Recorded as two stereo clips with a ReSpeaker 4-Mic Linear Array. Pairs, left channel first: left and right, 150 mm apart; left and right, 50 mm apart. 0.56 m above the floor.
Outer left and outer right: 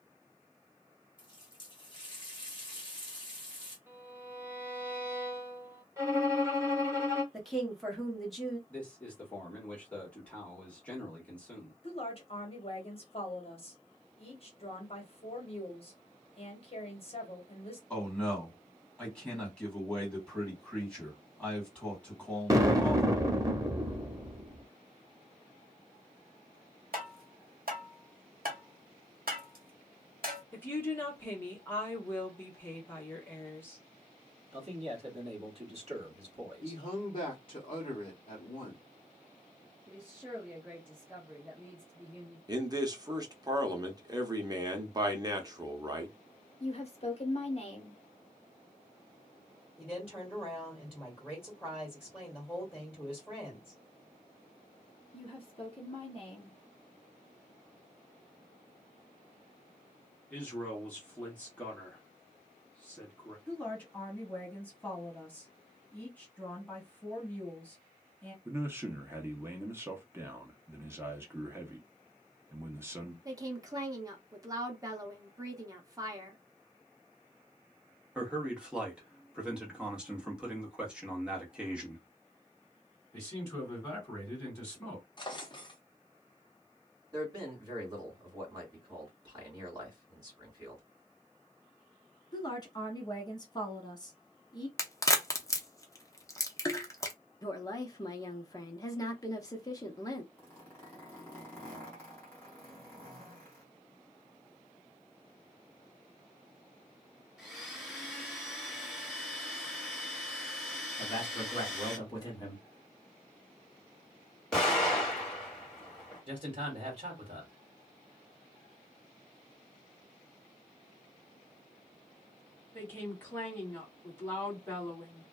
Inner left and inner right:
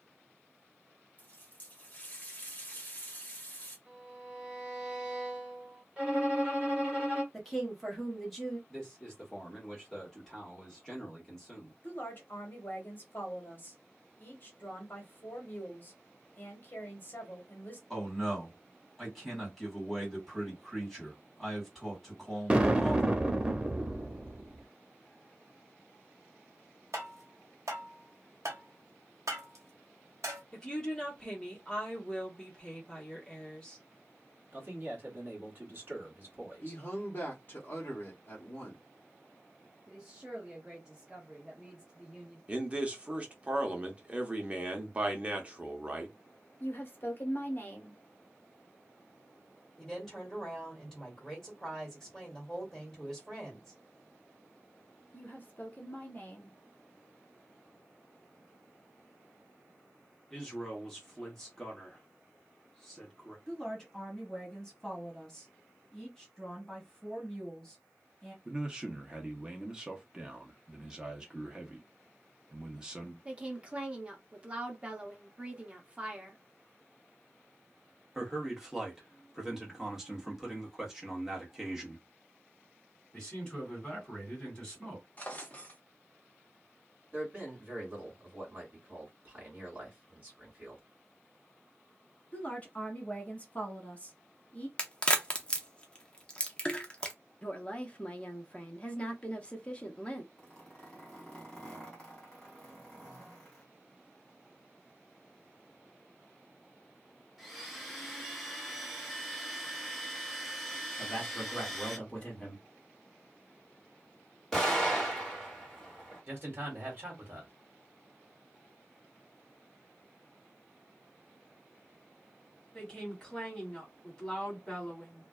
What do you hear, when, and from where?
1.2 s a running tap: 30° left (ahead or behind), 1.0 m
3.9 s a violin: 15° right (ahead or behind), 1.3 m
6.0 s a violin: 20° right (ahead or behind), 1.1 m
7.3 s a woman speaking: centre (ahead or behind), 1.0 m
8.7 s a man speaking: 10° left (ahead or behind), 1.3 m
11.8 s a woman speaking: 40° left (ahead or behind), 1.2 m
17.9 s a man speaking: 10° left (ahead or behind), 1.8 m
22.5 s an explosion: 25° right (ahead or behind), 0.6 m
26.9 s tapping: 80° right, 0.8 m
30.5 s a woman speaking: 15° left (ahead or behind), 1.1 m
34.5 s a man speaking: 45° right (ahead or behind), 1.5 m
36.6 s a man speaking: 35° left (ahead or behind), 0.9 m
39.9 s a woman speaking: 10° right (ahead or behind), 0.8 m
42.5 s a man speaking: 25° right (ahead or behind), 0.7 m
46.6 s a woman speaking: 45° left (ahead or behind), 1.0 m
49.8 s a woman speaking: 10° left (ahead or behind), 1.5 m
55.1 s a woman speaking: 40° left (ahead or behind), 1.1 m
60.3 s a man speaking: 10° left (ahead or behind), 0.9 m
63.5 s a woman speaking: 10° left (ahead or behind), 1.2 m
68.5 s a man speaking: 15° right (ahead or behind), 0.7 m
73.2 s a woman speaking: 25° right (ahead or behind), 0.7 m
78.2 s a man speaking: 5° right (ahead or behind), 1.0 m
83.1 s a man speaking: 10° left (ahead or behind), 1.7 m
85.2 s a drawer: 30° left (ahead or behind), 0.7 m
87.1 s a man speaking: 30° right (ahead or behind), 1.9 m
92.3 s a woman speaking: 25° left (ahead or behind), 0.9 m
94.8 s a crack: 20° left (ahead or behind), 0.5 m
97.4 s a woman speaking: 25° left (ahead or behind), 0.7 m
100.4 s a zipper: 15° left (ahead or behind), 1.5 m
107.4 s a blender: 5° right (ahead or behind), 0.7 m
111.0 s a man speaking: 25° left (ahead or behind), 1.6 m
114.5 s an explosion: 5° left (ahead or behind), 1.7 m
116.3 s a man speaking: 45° right (ahead or behind), 1.4 m
122.7 s a woman speaking: 15° left (ahead or behind), 1.7 m